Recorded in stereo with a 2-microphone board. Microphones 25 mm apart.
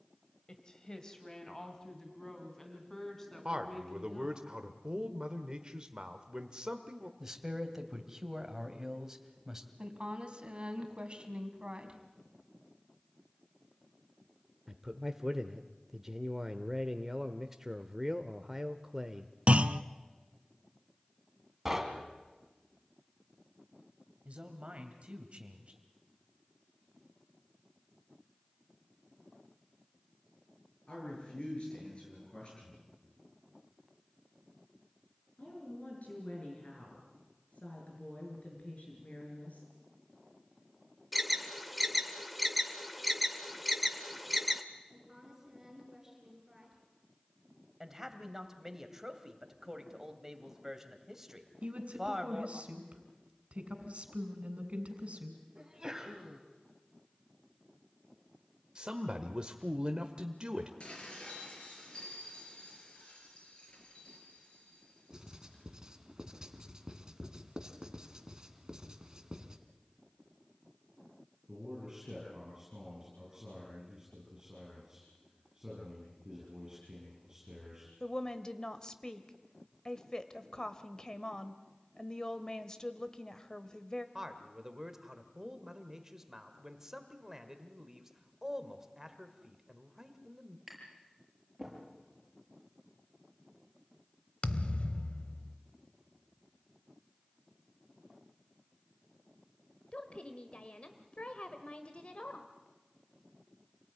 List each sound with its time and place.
0.5 s a woman speaking: 30° left (ahead or behind), 2.0 m; by 4.4 s 10° left (ahead or behind), 4.5 m
3.5 s a man speaking: 35° right (ahead or behind), 1.1 m
7.2 s a man speaking: 20° right (ahead or behind), 2 m
9.8 s a woman speaking: 45° right (ahead or behind), 2.5 m
14.7 s a man speaking: 15° right (ahead or behind), 0.9 m
19.5 s a clunk: 60° right (ahead or behind), 0.7 m
21.6 s knocking: 10° right (ahead or behind), 2.5 m
24.2 s a man speaking: 50° right (ahead or behind), 1.8 m
30.9 s a man speaking: 40° left (ahead or behind), 8.5 m
35.4 s a woman speaking: 75° left (ahead or behind), 6 m
41.1 s an alarm: centre (ahead or behind), 1.3 m
44.9 s a woman speaking: 15° right (ahead or behind), 7 m
47.8 s a man speaking: 15° right (ahead or behind), 2 m
51.6 s a woman speaking: 55° right (ahead or behind), 3.5 m
55.5 s a sneeze: 30° right (ahead or behind), 2.5 m
58.8 s a man speaking: 35° right (ahead or behind), 1.1 m
60.8 s dishes clattering: 50° left (ahead or behind), 5 m
65.1 s writing: 25° right (ahead or behind), 1.6 m
71.5 s a man speaking: 20° right (ahead or behind), 8 m
78.0 s a woman speaking: 25° left (ahead or behind), 1.3 m
84.2 s a man speaking: 20° right (ahead or behind), 1.6 m
90.7 s tapping: 15° right (ahead or behind), 7.5 m
94.4 s a thud: 55° left (ahead or behind), 0.9 m
99.9 s a woman speaking: 50° left (ahead or behind), 1.2 m